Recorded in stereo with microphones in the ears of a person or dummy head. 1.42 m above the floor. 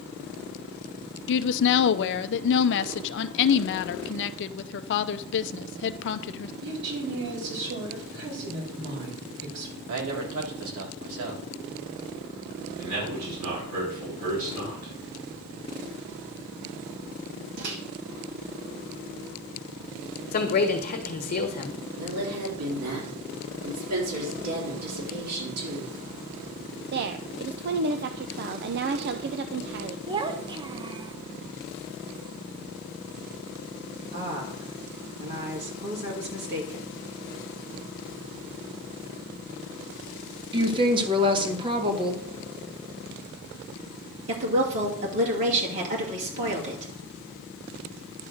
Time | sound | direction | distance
1.3 | a woman speaking | 55° left (ahead or behind) | 0.6 m
6.6 | a woman speaking | 60° right (ahead or behind) | 3.5 m
9.9 | a man speaking | 70° right (ahead or behind) | 1.9 m
12.8 | a man speaking | 75° right (ahead or behind) | 5.5 m
17.6 | a microwave | 55° right (ahead or behind) | 1.3 m
20.3 | a man speaking | 45° left (ahead or behind) | 1.3 m
22.0 | a woman speaking | 90° right | 3.5 m
26.9 | a woman speaking | 55° right (ahead or behind) | 0.6 m
30.1 | a child speaking | 25° right (ahead or behind) | 0.9 m
34.1 | a woman speaking | 60° right (ahead or behind) | 2.5 m
40.5 | a woman speaking | 30° right (ahead or behind) | 1.7 m
44.3 | a woman speaking | 65° right (ahead or behind) | 2.5 m